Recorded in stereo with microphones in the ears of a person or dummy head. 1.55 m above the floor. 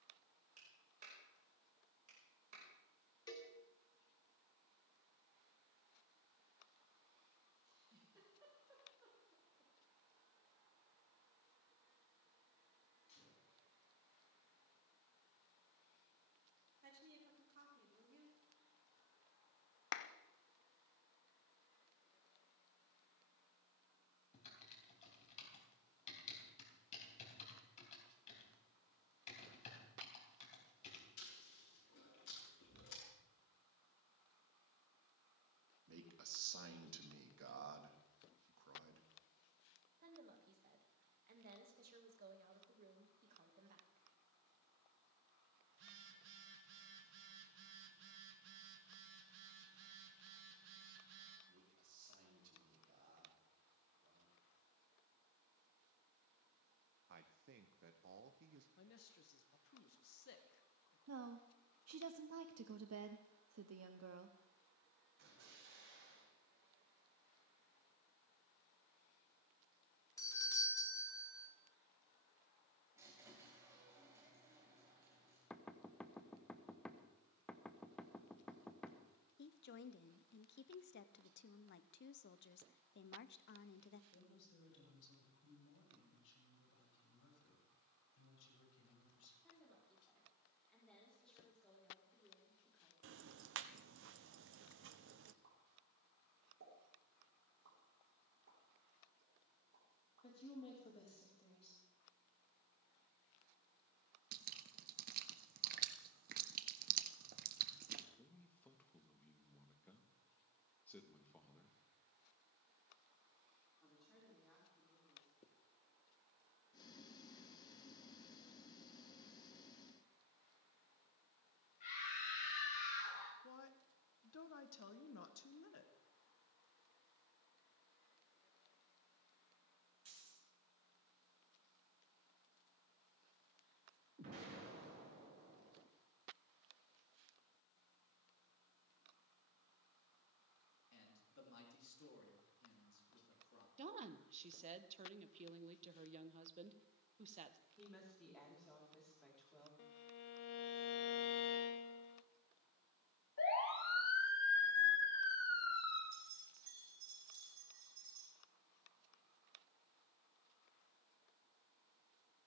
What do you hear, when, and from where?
0.6 s a clap: 40° right (ahead or behind), 5.5 m
3.3 s a cowbell: 20° left (ahead or behind), 1.8 m
7.7 s a giggle: 15° right (ahead or behind), 8 m
13.1 s a gunshot: 35° left (ahead or behind), 6 m
16.8 s a woman speaking: 45° right (ahead or behind), 5.5 m
19.9 s a clap: 60° left (ahead or behind), 0.7 m
24.3 s typing on a keyboard: 35° left (ahead or behind), 3.5 m
31.2 s chewing: 80° left, 5 m
35.9 s a man speaking: 65° right (ahead or behind), 1.9 m
40.0 s a woman speaking: 40° right (ahead or behind), 2 m
45.7 s a phone buzzing: 75° right (ahead or behind), 2.5 m
51.5 s a man speaking: 55° right (ahead or behind), 3.5 m
57.1 s a man speaking: 70° right (ahead or behind), 0.8 m
58.8 s a man speaking: 60° left (ahead or behind), 1.0 m
61.1 s a woman speaking: 70° right (ahead or behind), 0.8 m
65.2 s an explosion: 60° right (ahead or behind), 6.5 m
70.2 s a doorbell: 20° left (ahead or behind), 1.2 m
73.0 s a squeak: 10° right (ahead or behind), 4 m
75.5 s knocking: 10° left (ahead or behind), 1.0 m
79.4 s a woman speaking: 60° left (ahead or behind), 0.7 m
84.1 s a woman speaking: 75° left (ahead or behind), 7.5 m
89.4 s a woman speaking: 5° left (ahead or behind), 4 m
93.0 s ticking: 60° right (ahead or behind), 0.7 m
95.4 s a pop: 80° right, 4.5 m
100.2 s a woman speaking: 35° left (ahead or behind), 4.5 m
104.3 s dripping: 55° right (ahead or behind), 0.9 m
108.2 s a man speaking: 5° left (ahead or behind), 1.5 m
113.8 s a woman speaking: 5° left (ahead or behind), 5.5 m
115.4 s a zipper: 30° left (ahead or behind), 1.1 m
116.7 s boiling: 20° left (ahead or behind), 0.7 m
121.8 s a scream: 40° left (ahead or behind), 6.5 m
123.4 s a woman speaking: 80° left, 1.1 m
130.1 s a dropped coin: 25° right (ahead or behind), 6.5 m
134.2 s an explosion: 40° right (ahead or behind), 5 m
140.9 s a man speaking: 70° left (ahead or behind), 3.5 m
143.8 s a woman speaking: 45° right (ahead or behind), 1.0 m
147.8 s a woman speaking: 10° left (ahead or behind), 4 m
149.8 s a violin: 55° left (ahead or behind), 0.5 m
153.4 s a siren: 90° left, 4 m; by 156.0 s 80° left, 6 m
156.1 s keys jangling: 60° right (ahead or behind), 9 m